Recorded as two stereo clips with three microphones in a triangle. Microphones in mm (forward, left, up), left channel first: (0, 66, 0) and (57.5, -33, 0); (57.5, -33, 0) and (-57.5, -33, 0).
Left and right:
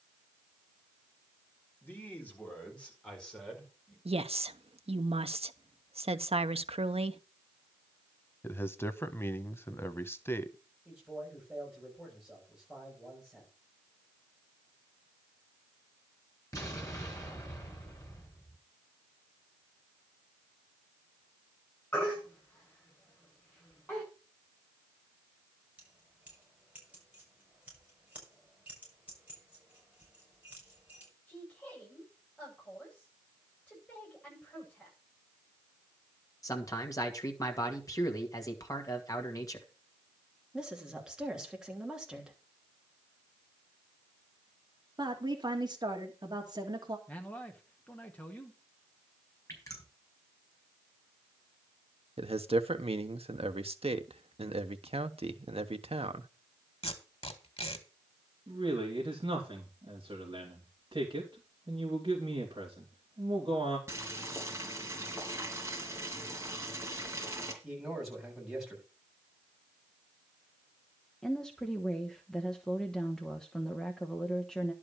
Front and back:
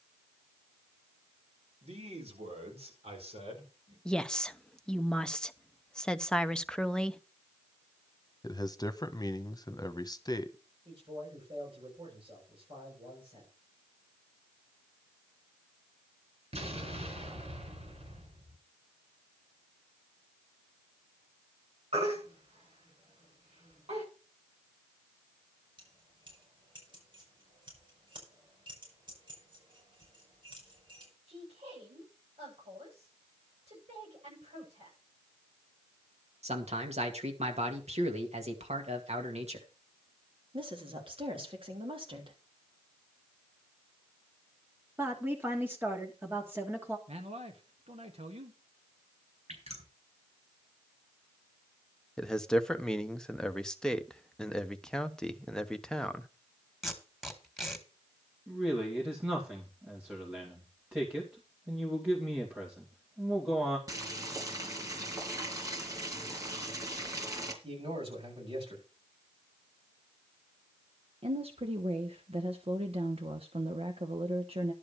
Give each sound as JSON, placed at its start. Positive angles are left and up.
{"t": 1.8, "sound": "a man speaking", "azimuth_deg": -170, "distance_m": 3.5}
{"t": 4.0, "sound": "a woman speaking", "azimuth_deg": -85, "distance_m": 0.8}
{"t": 8.4, "sound": "a man speaking", "azimuth_deg": 50, "distance_m": 0.9}
{"t": 10.8, "sound": "a man speaking", "azimuth_deg": -145, "distance_m": 7.5}
{"t": 16.5, "sound": "an explosion", "azimuth_deg": 180, "distance_m": 4.0}
{"t": 21.9, "sound": "a baby crying", "azimuth_deg": -165, "distance_m": 8.5}
{"t": 25.8, "sound": "keys jangling", "azimuth_deg": -135, "distance_m": 6.0}
{"t": 31.3, "sound": "a woman speaking", "azimuth_deg": -165, "distance_m": 8.5}
{"t": 36.4, "sound": "a man speaking", "azimuth_deg": 175, "distance_m": 2.0}
{"t": 40.5, "sound": "a woman speaking", "azimuth_deg": -145, "distance_m": 3.0}
{"t": 45.0, "sound": "a woman speaking", "azimuth_deg": -110, "distance_m": 2.5}
{"t": 47.1, "sound": "a man speaking", "azimuth_deg": -165, "distance_m": 1.9}
{"t": 49.5, "sound": "dripping", "azimuth_deg": 180, "distance_m": 5.0}
{"t": 52.2, "sound": "a man speaking", "azimuth_deg": -85, "distance_m": 1.0}
{"t": 56.8, "sound": "tape being pulled", "azimuth_deg": 90, "distance_m": 1.7}
{"t": 58.5, "sound": "a man speaking", "azimuth_deg": -110, "distance_m": 2.5}
{"t": 63.9, "sound": "boiling", "azimuth_deg": -125, "distance_m": 3.0}
{"t": 67.6, "sound": "a man speaking", "azimuth_deg": -150, "distance_m": 7.5}
{"t": 71.2, "sound": "a woman speaking", "azimuth_deg": -155, "distance_m": 1.0}